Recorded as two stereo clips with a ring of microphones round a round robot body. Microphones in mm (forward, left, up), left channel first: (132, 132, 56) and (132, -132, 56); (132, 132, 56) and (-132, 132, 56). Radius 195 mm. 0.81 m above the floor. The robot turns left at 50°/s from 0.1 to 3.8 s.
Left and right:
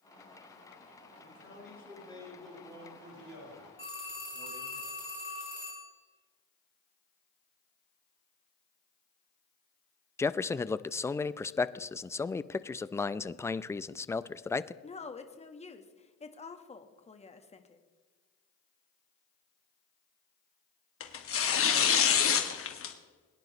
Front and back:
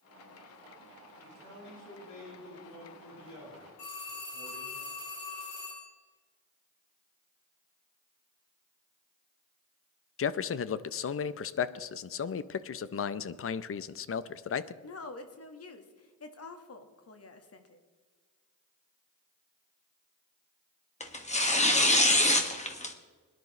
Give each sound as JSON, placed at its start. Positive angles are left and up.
{"t": 1.2, "sound": "a man speaking", "azimuth_deg": 60, "distance_m": 7.0}
{"t": 3.8, "sound": "a phone ringing", "azimuth_deg": -40, "distance_m": 6.0}
{"t": 10.2, "sound": "a man speaking", "azimuth_deg": 10, "distance_m": 0.6}
{"t": 14.8, "sound": "a woman speaking", "azimuth_deg": 25, "distance_m": 1.5}
{"t": 21.0, "sound": "tearing paper", "azimuth_deg": 60, "distance_m": 1.7}